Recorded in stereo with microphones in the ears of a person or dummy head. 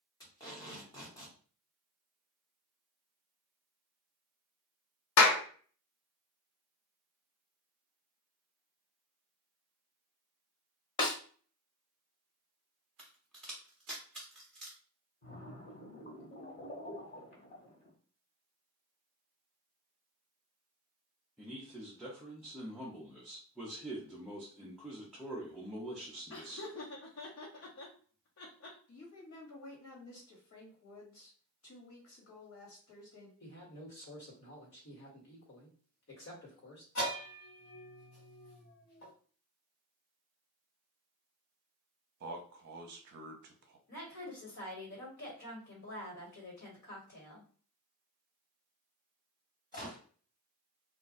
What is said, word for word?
Beneath his deference and humbleness was hid the most inquisitorial maliciousness. Do you remember waiting on Mister Frank Woods two weeks ago last Thursday? He had no source of knowledge he hadn't equally. Except, of course... What caused her to... In that kind of society, they don't get drunk and blab after their tenth cocktail.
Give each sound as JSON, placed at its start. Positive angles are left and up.
{"t": 0.2, "sound": "tape being pulled", "side_deg": 15, "distance_m": 1.0}
{"t": 5.2, "sound": "a clap", "side_deg": 80, "distance_m": 0.7}
{"t": 11.0, "sound": "a snare drum", "side_deg": 30, "distance_m": 0.8}
{"t": 13.0, "sound": "a crack", "side_deg": 0, "distance_m": 0.9}
{"t": 15.2, "sound": "a splash", "side_deg": 45, "distance_m": 1.4}
{"t": 21.4, "sound": "a man speaking", "side_deg": -5, "distance_m": 0.5}
{"t": 26.3, "sound": "laughter", "side_deg": 65, "distance_m": 1.0}
{"t": 28.9, "sound": "a woman speaking", "side_deg": 60, "distance_m": 1.5}
{"t": 33.4, "sound": "a man speaking", "side_deg": 55, "distance_m": 1.4}
{"t": 37.0, "sound": "a bell", "side_deg": 45, "distance_m": 1.5}
{"t": 42.2, "sound": "a man speaking", "side_deg": -55, "distance_m": 0.7}
{"t": 43.9, "sound": "a woman speaking", "side_deg": 50, "distance_m": 1.6}
{"t": 49.7, "sound": "a gunshot", "side_deg": 30, "distance_m": 1.7}